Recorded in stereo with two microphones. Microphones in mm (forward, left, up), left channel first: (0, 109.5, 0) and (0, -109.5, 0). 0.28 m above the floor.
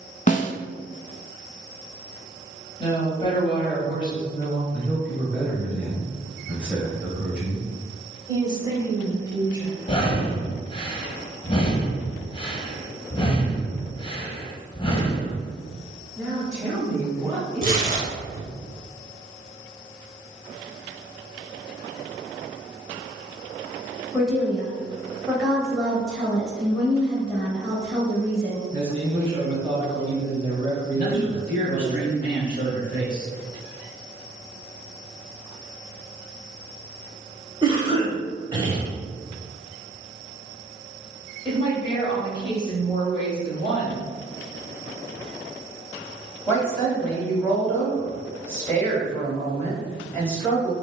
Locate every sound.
0.3 s a snare drum: 35° left (ahead or behind), 0.5 m
2.8 s a woman speaking: 25° left (ahead or behind), 1.3 m
4.7 s a man speaking: 5° right (ahead or behind), 1.5 m
8.3 s a woman speaking: 20° right (ahead or behind), 0.9 m
9.9 s breathing: 25° left (ahead or behind), 0.5 m
16.2 s a woman speaking: 5° right (ahead or behind), 1.5 m
17.6 s tearing paper: 40° right (ahead or behind), 0.8 m
24.1 s a woman speaking: centre (ahead or behind), 1.2 m
28.7 s a man speaking: 25° right (ahead or behind), 1.1 m
30.9 s a man speaking: 40° left (ahead or behind), 1.2 m
37.6 s a cough: 25° right (ahead or behind), 1.0 m
41.5 s a woman speaking: 25° left (ahead or behind), 1.6 m
46.5 s a woman speaking: 10° left (ahead or behind), 1.6 m